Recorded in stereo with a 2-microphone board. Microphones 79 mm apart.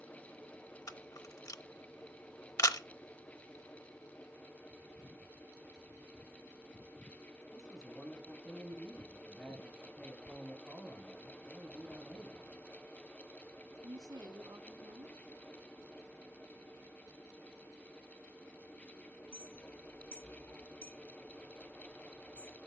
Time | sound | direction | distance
0.9 | a camera shutter | 50° left (ahead or behind) | 0.8 m
7.5 | a man speaking | centre (ahead or behind) | 3 m
13.8 | a woman speaking | 60° right (ahead or behind) | 3 m
19.3 | a clink | 25° left (ahead or behind) | 6.5 m